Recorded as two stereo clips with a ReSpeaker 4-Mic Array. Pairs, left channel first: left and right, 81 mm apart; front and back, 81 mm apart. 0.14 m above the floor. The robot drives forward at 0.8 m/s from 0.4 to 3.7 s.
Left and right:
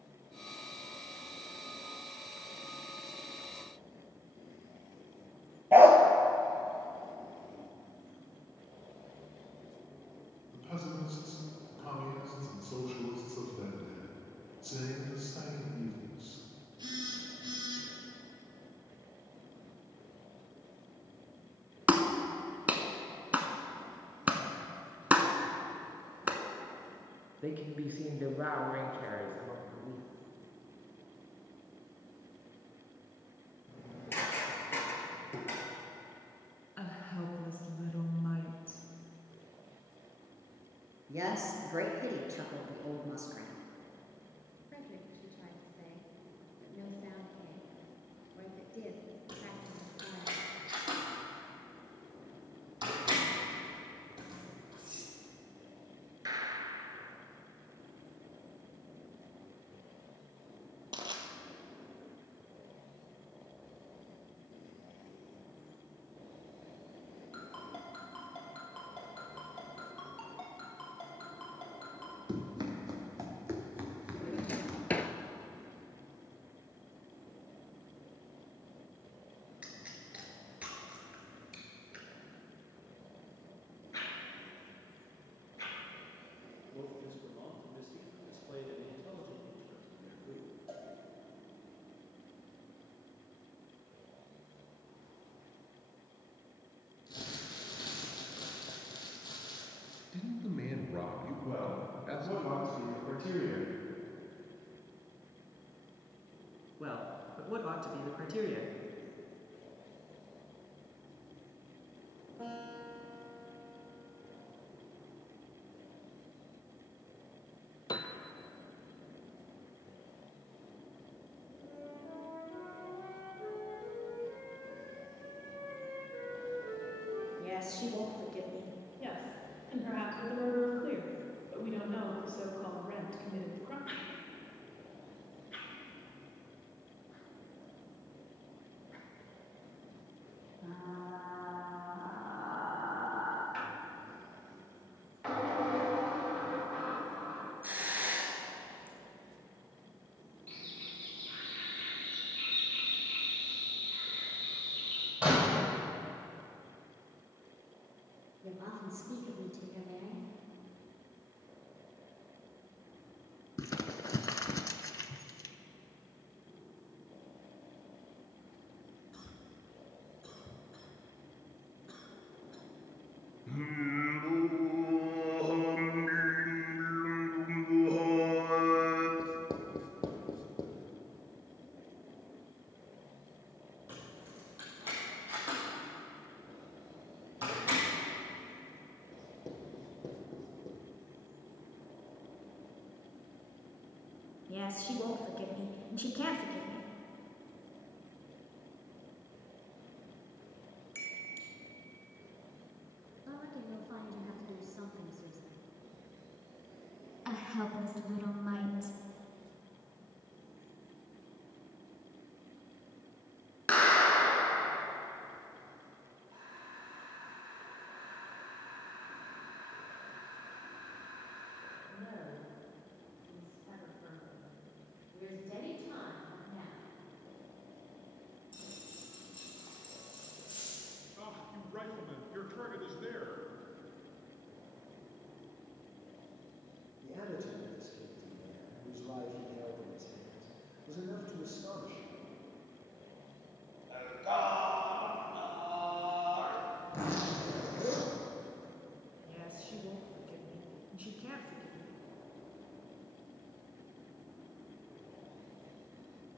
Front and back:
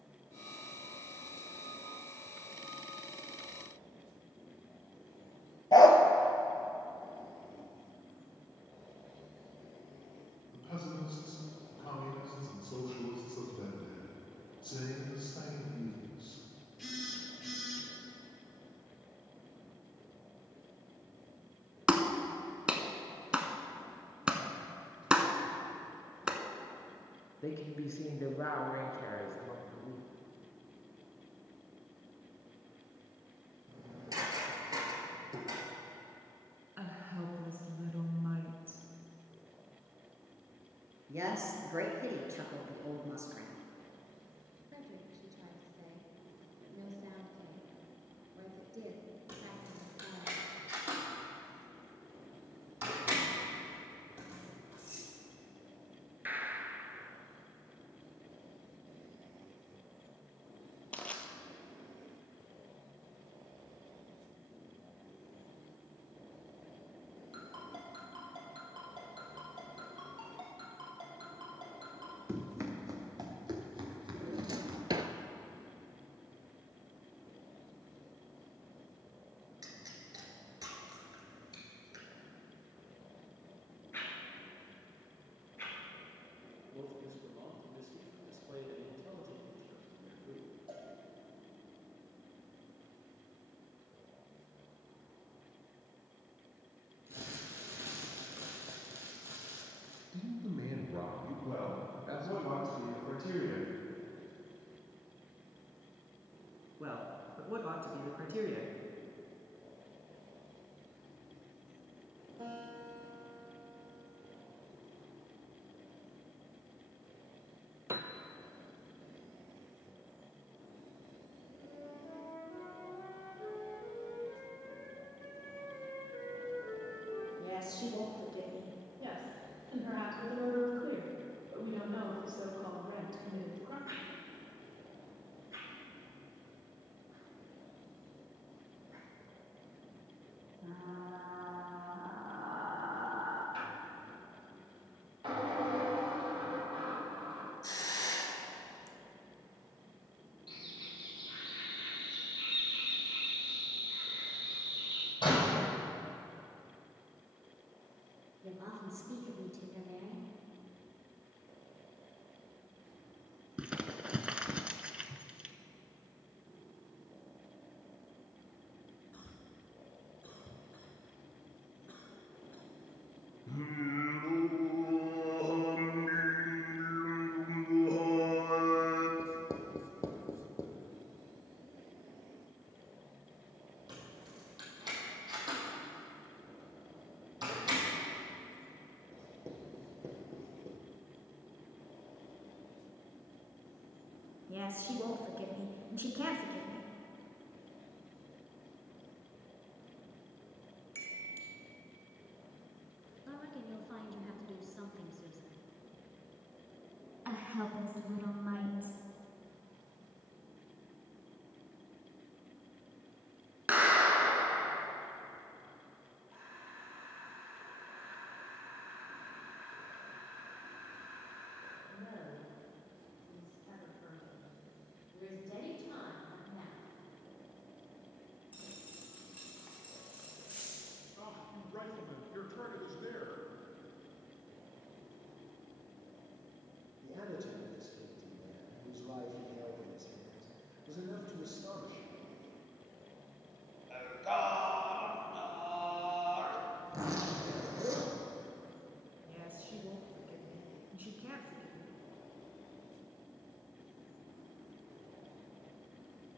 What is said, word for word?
The pessimists, communists, and socialists of that day sang the same evenings. They can be seen devouring cherries among the wheat. A helpless little mite. Yes, great pity, chuckled the old muskrat. Frederick, she tried to say, but no sound came, or if it did, the crackling was silent. Both Miss Grammont and Miss Heathcliff displayed an intelligent interest in their food. Didn't the man rob you? Well, that's what ought to be the criteria. Well, but what ought to be the criteria? Yes, she won't forgive me. Yes, and perhaps with the murder of Cleary, but we don't know if the so-called Wrent committed the crime. You'll often speak of me to her, Mary. Yes, she won't forgive me, and she can't forgive me. I reckon you'll find you have to do something, Susan. A helpless little mite. Rifleman, your target is there. The attitude of this guilty man, whose life he held in his hands, was enough to astonish him. Governor! Yes, she won't forgive me, and she can't forgive me.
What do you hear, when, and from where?
5.7 s a dog barking: 25° right, 1.2 m
10.5 s a man speaking: 5° left, 4 m
16.8 s a phone buzzing: 95° right, 2.5 m
21.9 s a clap: 125° right, 0.9 m
27.4 s a woman speaking: 30° right, 1.7 m
33.7 s dishes clattering: 150° left, 2.0 m
36.8 s a woman speaking: 140° left, 1.2 m
41.1 s a woman speaking: 135° right, 1.9 m
44.7 s a woman speaking: 150° left, 1.9 m
49.3 s keys jangling: 115° right, 3 m
56.2 s a gunshot: 115° right, 0.6 m
60.9 s crushing: 75° right, 1.0 m
67.3 s a ringtone: 165° left, 2.5 m
72.3 s running footsteps: 115° right, 2 m; by 75.1 s straight behind, 3 m
74.1 s a drawer: 160° left, 0.6 m
79.6 s a pop: 160° right, 2.0 m
81.5 s chewing: 5° right, 3.5 m
83.9 s a whoosh: 55° left, 2.5 m
86.7 s a man speaking: 145° left, 2.5 m
90.7 s a cowbell: straight behind, 4.5 m
97.1 s crumpling: 120° left, 1.6 m
100.1 s a man speaking: straight behind, 1.9 m
101.5 s a man speaking: 20° left, 3 m
106.8 s a man speaking: 155° right, 1.2 m
112.4 s a guitar: 160° right, 3.5 m
117.9 s a piano: 125° left, 0.7 m
121.6 s a flute: 60° left, 4.5 m
127.4 s a woman speaking: 10° left, 1.9 m
129.0 s a woman speaking: 165° left, 2.5 m
133.9 s a whoosh: 160° left, 2 m
140.6 s frying: 165° right, 2.5 m
143.5 s a squeak: 175° right, 4 m
147.6 s a hiss: 25° right, 0.8 m
150.5 s a bird: 20° left, 2.5 m
155.2 s a door slam: 10° right, 3.5 m
158.4 s a woman speaking: 135° right, 2.5 m
163.6 s crumpling: 110° left, 0.5 m
169.1 s a cough: 20° left, 1.5 m
173.5 s singing: 15° left, 0.9 m
179.2 s writing: 50° left, 1.0 m
183.9 s keys jangling: 155° right, 3.5 m
189.1 s writing: 125° left, 2.0 m
194.5 s a woman speaking: 140° left, 1.4 m
200.9 s a chime: 45° left, 0.9 m
203.2 s a woman speaking: 90° right, 1.5 m
207.2 s a woman speaking: 155° right, 1.1 m
213.7 s a clap: 140° left, 1.2 m
216.3 s breathing: 115° right, 2.5 m
221.9 s a woman speaking: 25° left, 4.5 m
228.5 s a dropped coin: 70° left, 2.5 m
231.2 s a man speaking: 15° right, 1.6 m
237.0 s a man speaking: 145° right, 3 m
243.9 s singing: 90° right, 2.5 m
246.9 s a zipper: 145° left, 2.5 m
249.2 s a woman speaking: 140° right, 1.1 m